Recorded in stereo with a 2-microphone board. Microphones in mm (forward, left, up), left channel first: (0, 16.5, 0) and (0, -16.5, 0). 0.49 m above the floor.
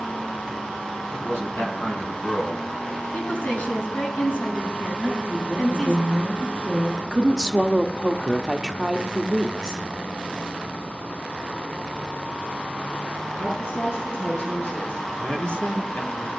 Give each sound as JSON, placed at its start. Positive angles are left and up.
{"t": 1.1, "sound": "a man speaking", "side_deg": 75, "distance_m": 4.5}
{"t": 3.1, "sound": "a woman speaking", "side_deg": 60, "distance_m": 4.0}
{"t": 5.0, "sound": "a woman speaking", "side_deg": 65, "distance_m": 8.0}
{"t": 7.0, "sound": "a woman speaking", "side_deg": -20, "distance_m": 0.8}
{"t": 13.4, "sound": "a woman speaking", "side_deg": 80, "distance_m": 6.5}
{"t": 15.1, "sound": "a man speaking", "side_deg": 40, "distance_m": 1.1}